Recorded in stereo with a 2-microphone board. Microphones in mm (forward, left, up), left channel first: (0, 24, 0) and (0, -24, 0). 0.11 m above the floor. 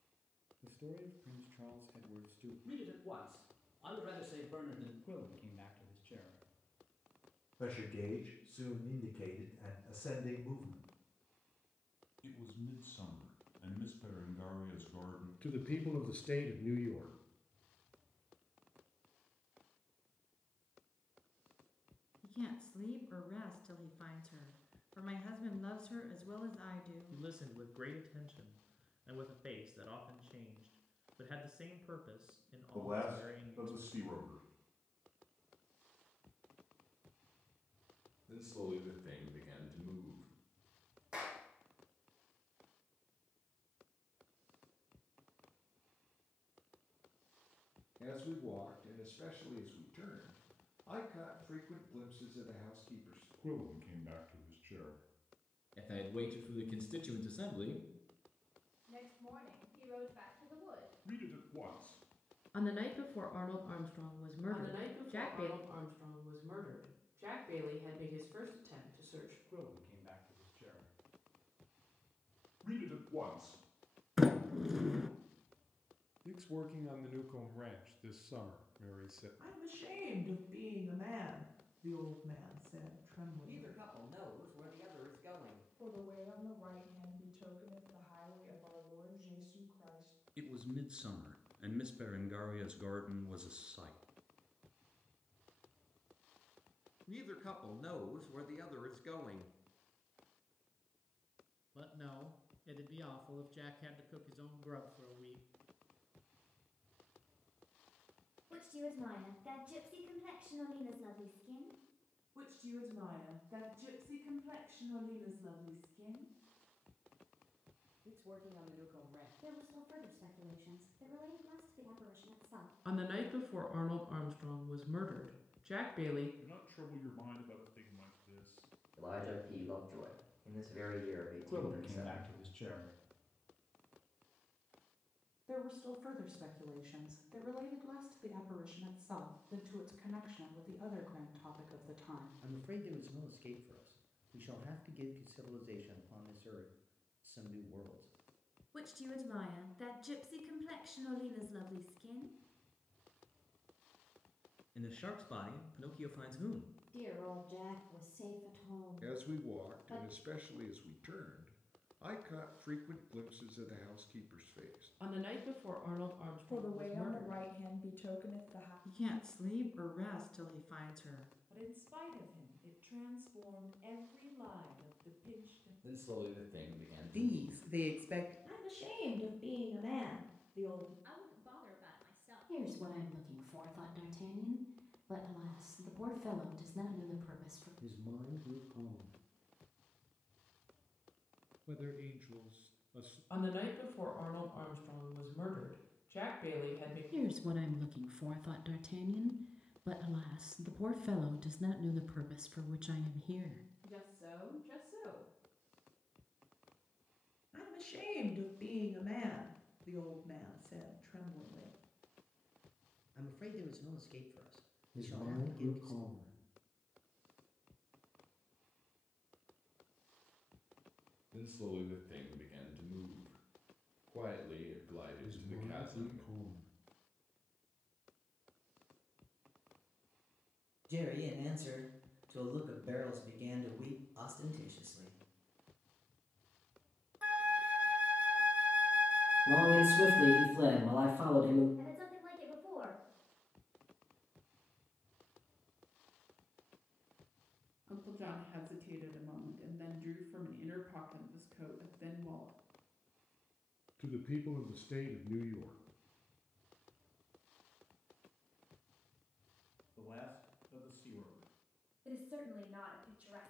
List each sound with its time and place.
0.6 s a man speaking: 45° right (ahead or behind), 1.8 m
2.6 s a man speaking: centre (ahead or behind), 3.5 m
5.0 s a man speaking: 30° left (ahead or behind), 2.5 m
7.6 s a man speaking: 25° left (ahead or behind), 4 m
12.2 s a man speaking: 50° left (ahead or behind), 2.5 m
15.4 s a man speaking: 30° left (ahead or behind), 1.7 m
22.2 s a woman speaking: 20° left (ahead or behind), 1.4 m
27.1 s a man speaking: 20° right (ahead or behind), 1.1 m
32.7 s a man speaking: 65° right (ahead or behind), 3.5 m
38.3 s a man speaking: 10° right (ahead or behind), 5 m
41.1 s a clap: 20° right (ahead or behind), 4 m
48.0 s a man speaking: 10° left (ahead or behind), 3 m
53.4 s a man speaking: 50° right (ahead or behind), 2 m
55.8 s a man speaking: 25° left (ahead or behind), 1.9 m
58.9 s a woman speaking: 30° right (ahead or behind), 6.5 m
61.0 s a man speaking: 30° left (ahead or behind), 2 m
62.5 s a woman speaking: 30° left (ahead or behind), 1.3 m
64.5 s a woman speaking: 65° right (ahead or behind), 5 m
69.5 s a man speaking: 30° right (ahead or behind), 5.5 m
72.6 s a man speaking: 10° right (ahead or behind), 6 m
74.2 s a sliding door: 5° right (ahead or behind), 0.7 m
76.2 s a man speaking: 10° right (ahead or behind), 1.6 m
79.4 s a woman speaking: 60° right (ahead or behind), 6 m
83.4 s a woman speaking: 55° right (ahead or behind), 3.5 m
85.8 s a woman speaking: 15° right (ahead or behind), 5.5 m
90.4 s a man speaking: 20° right (ahead or behind), 1.2 m
97.1 s a woman speaking: 10° left (ahead or behind), 1.3 m
101.8 s a man speaking: 5° left (ahead or behind), 1.2 m
108.5 s a woman speaking: 25° right (ahead or behind), 3 m
112.3 s a woman speaking: 60° right (ahead or behind), 4.5 m
118.0 s a man speaking: 60° right (ahead or behind), 3 m
119.4 s a woman speaking: 65° right (ahead or behind), 2.5 m
122.8 s a woman speaking: 15° right (ahead or behind), 1.3 m
126.4 s a man speaking: 40° left (ahead or behind), 1.9 m
129.0 s a man speaking: 5° right (ahead or behind), 6.5 m
131.5 s a man speaking: 15° left (ahead or behind), 3 m
135.5 s a woman speaking: 20° right (ahead or behind), 5.5 m
142.4 s a man speaking: 40° right (ahead or behind), 1.8 m
148.7 s a woman speaking: 5° right (ahead or behind), 1.7 m
154.8 s a man speaking: 20° left (ahead or behind), 1.5 m
156.9 s a woman speaking: 30° left (ahead or behind), 2.5 m
159.0 s a man speaking: 30° right (ahead or behind), 1.4 m
165.0 s a woman speaking: 35° right (ahead or behind), 2 m
166.5 s a woman speaking: 45° left (ahead or behind), 2 m
168.8 s a woman speaking: 15° left (ahead or behind), 1.6 m
171.5 s a woman speaking: 45° right (ahead or behind), 3 m
175.8 s a man speaking: 65° right (ahead or behind), 2.5 m
177.1 s a woman speaking: 40° right (ahead or behind), 1.7 m
178.4 s a woman speaking: centre (ahead or behind), 2 m
181.0 s a woman speaking: 45° right (ahead or behind), 2 m
182.5 s a woman speaking: 15° right (ahead or behind), 4.5 m
187.8 s a man speaking: 30° right (ahead or behind), 1.6 m
191.7 s a man speaking: 30° right (ahead or behind), 1.3 m
193.3 s a woman speaking: 60° left (ahead or behind), 3 m
197.1 s a woman speaking: 20° right (ahead or behind), 1.1 m
203.8 s a woman speaking: 5° left (ahead or behind), 3.5 m
207.5 s a woman speaking: 15° left (ahead or behind), 2 m
213.2 s a man speaking: 15° left (ahead or behind), 2.5 m
214.9 s a man speaking: 10° right (ahead or behind), 5 m
221.3 s a man speaking: 35° right (ahead or behind), 2.5 m
225.2 s a man speaking: 15° right (ahead or behind), 1.5 m
230.9 s a man speaking: 65° right (ahead or behind), 3.5 m
237.2 s a flute: 30° right (ahead or behind), 0.6 m
239.5 s a man speaking: 45° right (ahead or behind), 4 m
241.8 s a woman speaking: 5° right (ahead or behind), 6 m
247.9 s a woman speaking: 55° right (ahead or behind), 2.5 m
254.0 s a man speaking: 35° left (ahead or behind), 1.3 m
260.0 s a man speaking: 45° left (ahead or behind), 2.5 m
262.1 s a woman speaking: 30° right (ahead or behind), 5 m